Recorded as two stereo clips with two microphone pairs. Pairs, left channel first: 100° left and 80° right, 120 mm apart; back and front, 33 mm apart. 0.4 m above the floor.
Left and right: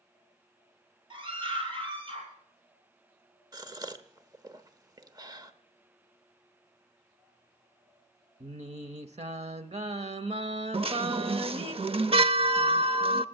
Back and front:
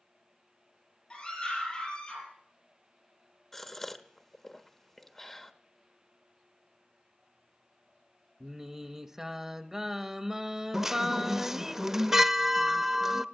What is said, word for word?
Ni sa ga ma pa ni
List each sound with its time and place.
1.1 s a scream: 125° right, 8 m
3.5 s a gasp: 110° right, 0.9 m
8.4 s singing: 75° right, 0.9 m
10.7 s a chime: 75° right, 0.5 m